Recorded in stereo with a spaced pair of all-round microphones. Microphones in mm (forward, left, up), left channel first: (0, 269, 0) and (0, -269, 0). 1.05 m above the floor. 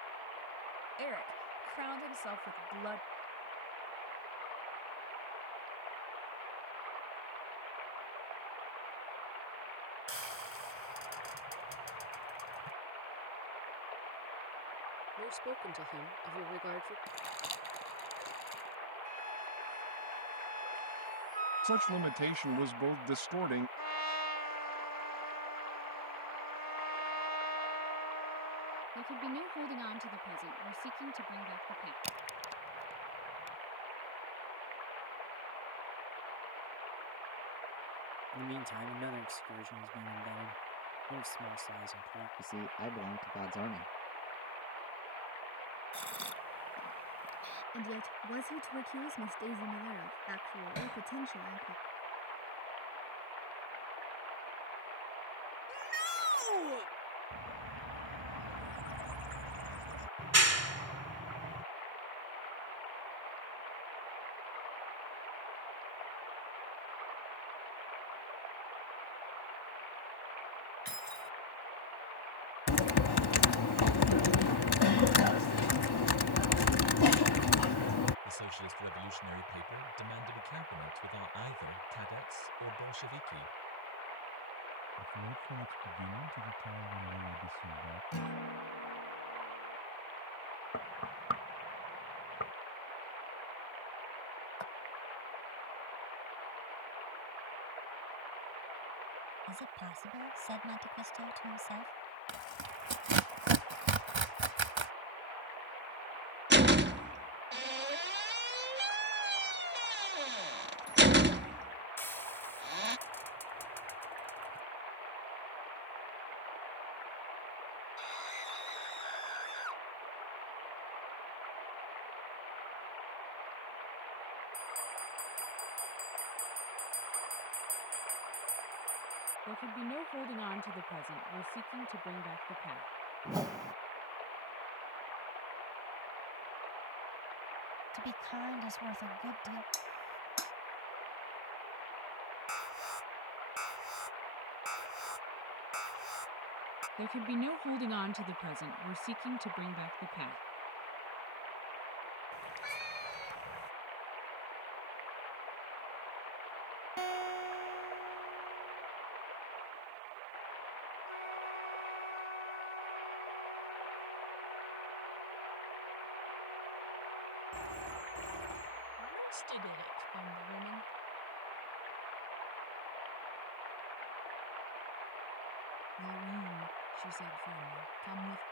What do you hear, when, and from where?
1.0 s a woman speaking: 75° right (ahead or behind)
10.1 s frying: 60° right (ahead or behind)
15.2 s a woman speaking: 25° right (ahead or behind)
17.1 s crumpling: 45° left (ahead or behind)
19.1 s a flute: 15° right (ahead or behind)
21.6 s a man speaking: 65° right (ahead or behind)
23.8 s a trumpet: 45° right (ahead or behind)
28.9 s a woman speaking: 30° right (ahead or behind)
32.0 s a crack: 15° right (ahead or behind)
38.3 s a man speaking: 25° right (ahead or behind)
42.4 s a man speaking: 15° left (ahead or behind)
45.9 s a gasp: 35° right (ahead or behind)
47.7 s a woman speaking: 25° left (ahead or behind)
50.8 s hammering: 60° right (ahead or behind)
55.7 s a shout: 20° right (ahead or behind)
57.3 s a bird: 60° right (ahead or behind)
60.2 s a clap: 30° right (ahead or behind)
70.8 s keys jangling: 45° right (ahead or behind)
72.7 s typing on a keyboard: 50° left (ahead or behind)
78.2 s a man speaking: 55° right (ahead or behind)
85.0 s a man speaking: 80° right
88.1 s a guitar: 70° left (ahead or behind)
90.7 s knocking: 25° left (ahead or behind)
94.6 s footsteps: 70° left (ahead or behind)
99.5 s a woman speaking: 85° right
102.3 s tearing paper: 65° right (ahead or behind)
106.5 s a door slam: 20° right (ahead or behind)
112.0 s frying: 5° left (ahead or behind)
118.0 s a scream: 35° left (ahead or behind)
124.5 s a bell: 35° right (ahead or behind)
129.5 s a woman speaking: 5° left (ahead or behind)
133.2 s a whoosh: 5° right (ahead or behind)
137.9 s a woman speaking: 60° right (ahead or behind)
139.7 s a crack: 30° left (ahead or behind)
142.5 s an alarm: 35° right (ahead or behind)
147.0 s a woman speaking: 30° right (ahead or behind)
152.3 s a cat meowing: 65° right (ahead or behind)
157.0 s a guitar: 40° right (ahead or behind)
161.1 s a flute: 75° right (ahead or behind)
167.5 s a phone ringing: 50° right (ahead or behind)
169.0 s a woman speaking: 50° left (ahead or behind)
176.0 s a woman speaking: 30° left (ahead or behind)